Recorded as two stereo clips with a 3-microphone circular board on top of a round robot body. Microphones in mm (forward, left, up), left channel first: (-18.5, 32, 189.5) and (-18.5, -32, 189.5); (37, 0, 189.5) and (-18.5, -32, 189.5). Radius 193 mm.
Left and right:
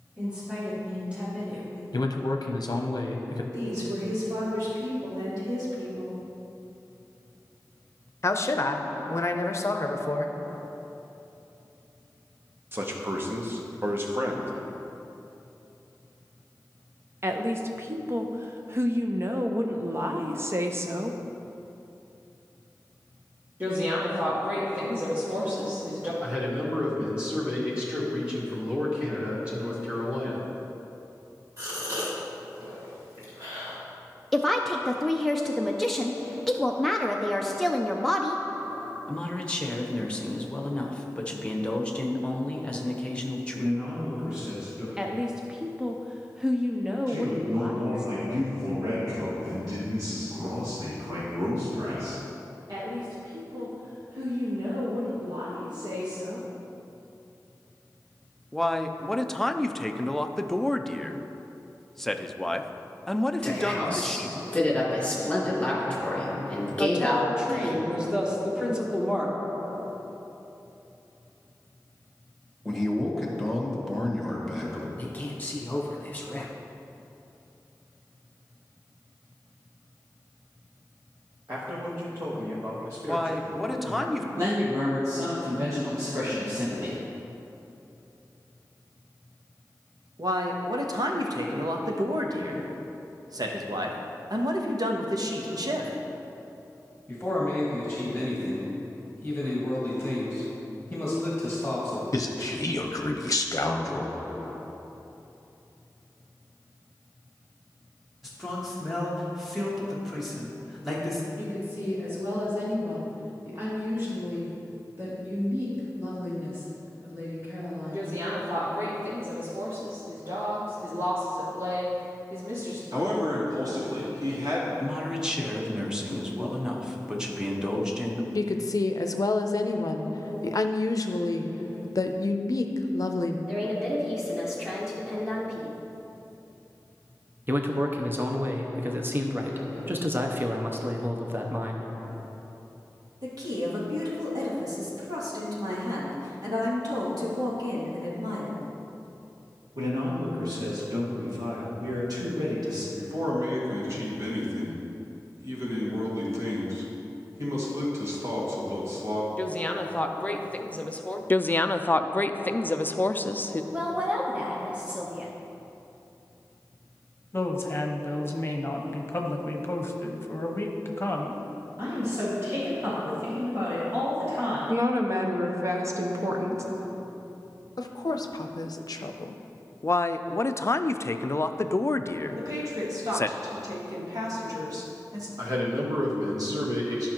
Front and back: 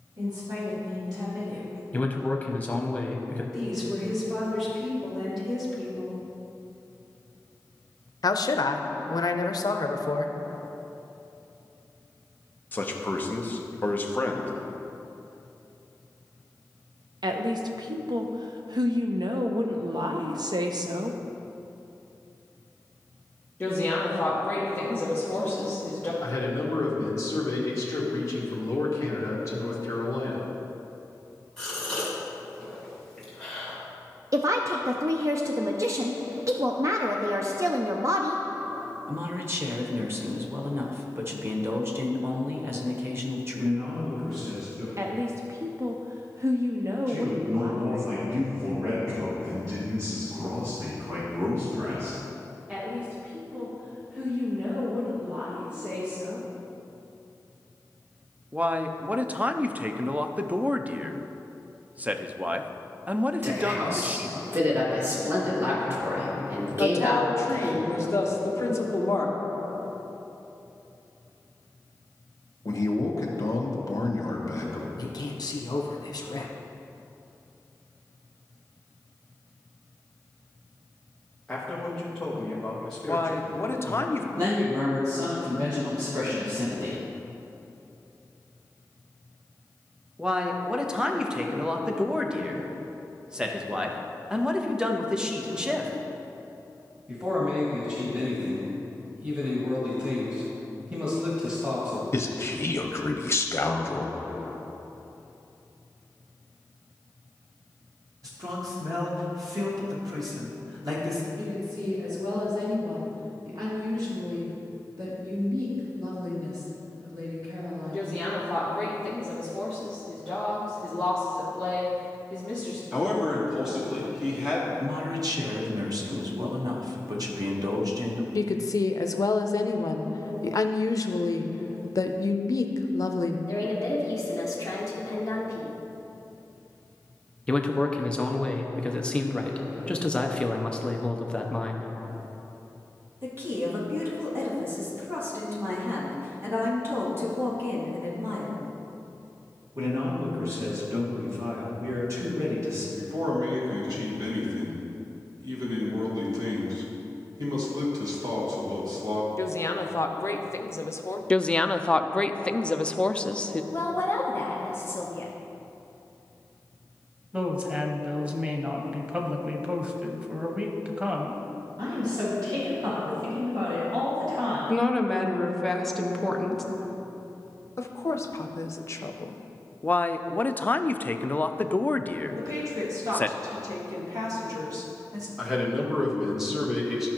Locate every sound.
0.2 s a woman speaking: 165° right, 2 m
1.9 s a man speaking: 100° left, 0.7 m
3.5 s a woman speaking: 60° right, 3 m
8.2 s a man speaking: 45° left, 0.7 m
12.7 s a man speaking: 35° right, 0.8 m
17.2 s a woman speaking: 145° right, 0.6 m
23.6 s a woman speaking: 35° right, 1.4 m
26.2 s a man speaking: 15° right, 1.5 m
31.6 s a gasp: 55° right, 3 m
34.3 s a woman speaking: 175° left, 0.5 m
39.1 s a man speaking: 160° left, 1.3 m
43.6 s a man speaking: 170° right, 2 m
45.0 s a woman speaking: 170° right, 0.8 m
47.1 s a man speaking: 120° right, 2.5 m
52.7 s a woman speaking: 85° right, 1.4 m
58.5 s a man speaking: 170° left, 0.7 m
63.4 s a man speaking: 165° left, 3 m
66.8 s a woman speaking: 15° right, 1.3 m
72.7 s a man speaking: straight ahead, 1.6 m
75.0 s a man speaking: 25° left, 1.2 m
81.5 s a man speaking: 55° right, 1.2 m
83.0 s a man speaking: straight ahead, 1.0 m
84.4 s a man speaking: 125° right, 1.7 m
90.2 s a man speaking: 70° right, 0.8 m
97.1 s a man speaking: 160° left, 1.7 m
102.1 s a man speaking: 70° left, 0.8 m
108.2 s a man speaking: straight behind, 1.2 m
111.4 s a woman speaking: 145° right, 2.5 m
117.9 s a woman speaking: 70° right, 2.5 m
122.9 s a man speaking: 70° right, 2.5 m
124.8 s a man speaking: 170° right, 1.2 m
128.3 s a woman speaking: 60° left, 0.5 m
133.5 s a woman speaking: 10° right, 1.2 m
137.5 s a man speaking: 40° right, 0.9 m
143.2 s a woman speaking: 100° right, 2.5 m
149.8 s a man speaking: 110° right, 2 m
153.0 s a man speaking: 135° right, 2 m
159.4 s a woman speaking: 30° left, 0.8 m
161.3 s a woman speaking: 85° left, 0.5 m
163.7 s a woman speaking: 25° right, 0.8 m
167.3 s a woman speaking: 140° left, 1.1 m
171.8 s a woman speaking: 140° right, 2 m
174.7 s a woman speaking: 55° right, 1.0 m
177.8 s a woman speaking: 75° left, 0.6 m
179.8 s a man speaking: 80° left, 0.5 m
182.4 s a woman speaking: 120° right, 1.9 m
185.4 s a man speaking: 65° right, 1.4 m